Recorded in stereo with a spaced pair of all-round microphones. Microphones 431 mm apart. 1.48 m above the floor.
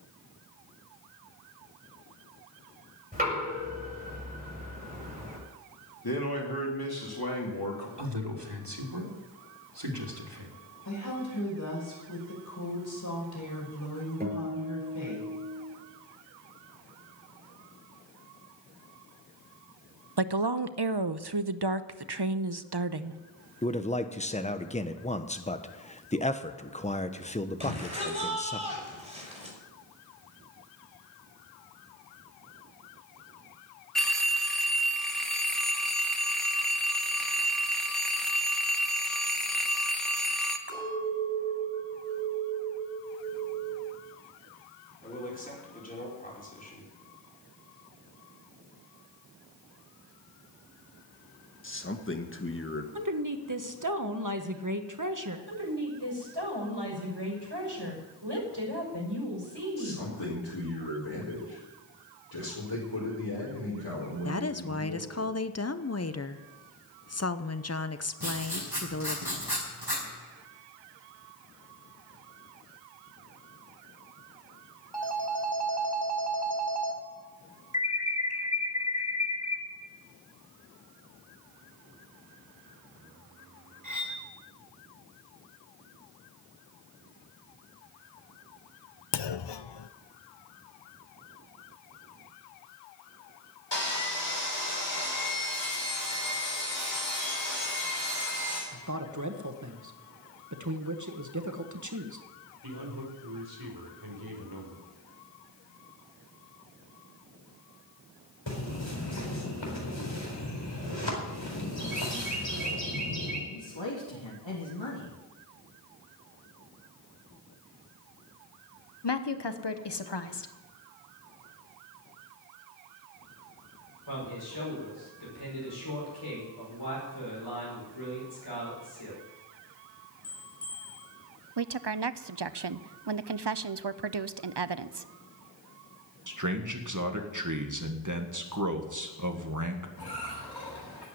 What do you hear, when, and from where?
3.1 s knocking: 20° right (ahead or behind), 6.5 m
6.0 s a man speaking: 55° left (ahead or behind), 3 m
8.0 s a man speaking: 65° right (ahead or behind), 3 m
10.8 s a woman speaking: 40° left (ahead or behind), 5.5 m
14.2 s a guitar: 20° right (ahead or behind), 7 m
20.2 s a woman speaking: 60° right (ahead or behind), 0.7 m
23.6 s a man speaking: 15° left (ahead or behind), 1.0 m
27.6 s a shout: 15° right (ahead or behind), 6.5 m
34.0 s a phone ringing: centre (ahead or behind), 1.3 m
40.7 s a clink: 30° right (ahead or behind), 8 m
45.0 s a man speaking: 20° left (ahead or behind), 5 m
51.6 s a man speaking: 30° left (ahead or behind), 1.5 m
53.0 s a woman speaking: 45° right (ahead or behind), 1.4 m
55.5 s a woman speaking: 70° right (ahead or behind), 6 m
59.8 s a man speaking: 60° left (ahead or behind), 4.5 m
64.2 s a woman speaking: 35° left (ahead or behind), 0.8 m
68.2 s writing: 60° right (ahead or behind), 5.5 m
74.9 s a phone ringing: 60° right (ahead or behind), 1.9 m
77.7 s an alarm: 15° left (ahead or behind), 3 m
83.8 s cutlery clinking: 50° right (ahead or behind), 3.5 m
89.1 s a clunk: 70° left (ahead or behind), 0.5 m
93.7 s sawing: 85° left, 5.5 m
98.7 s a man speaking: 40° right (ahead or behind), 1.6 m
102.6 s a man speaking: 55° right (ahead or behind), 4.5 m
108.5 s a bird: 80° left, 4.5 m
113.5 s a man speaking: 85° left, 3 m
119.0 s a woman speaking: 65° left (ahead or behind), 1.1 m
124.1 s a man speaking: 70° left (ahead or behind), 5.5 m
130.2 s a bell: 20° left (ahead or behind), 4 m
131.6 s a woman speaking: 65° right (ahead or behind), 0.6 m
136.3 s a man speaking: 45° right (ahead or behind), 1.7 m
140.0 s a squeak: 65° left (ahead or behind), 7.5 m